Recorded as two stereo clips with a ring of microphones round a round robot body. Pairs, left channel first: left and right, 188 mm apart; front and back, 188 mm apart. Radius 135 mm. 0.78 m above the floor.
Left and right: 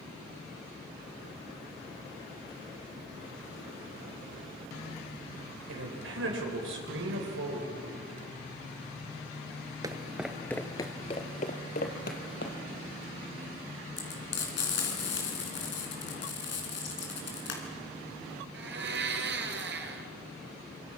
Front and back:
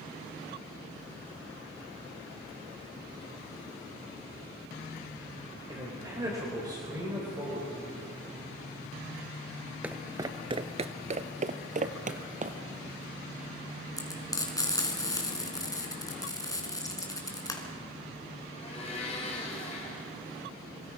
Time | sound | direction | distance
5.7 | a man speaking | 105° right | 4 m
9.8 | footsteps | 110° right | 0.7 m
14.0 | frying | 70° left | 4.5 m
18.5 | a blender | 70° right | 2.5 m